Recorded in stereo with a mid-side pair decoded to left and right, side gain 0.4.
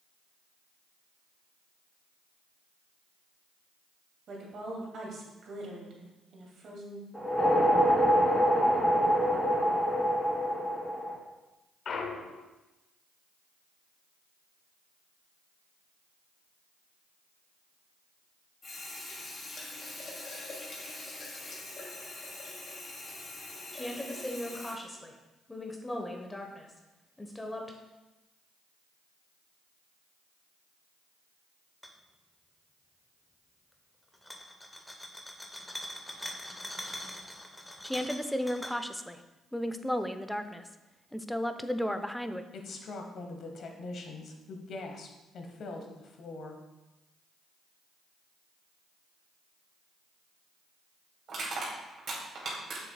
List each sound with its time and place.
4.3 s a woman speaking: 60° right, 2.5 m
7.1 s a whoosh: 10° left, 3 m
11.8 s a clunk: 60° left, 0.7 m
18.6 s a running tap: 45° left, 2.5 m
23.7 s a woman speaking: 15° left, 1.1 m
31.8 s a rattle: 15° left, 0.9 m
37.8 s a woman speaking: 5° left, 0.6 m
42.5 s a woman speaking: 65° left, 1.3 m
51.3 s crushing: 60° right, 2.5 m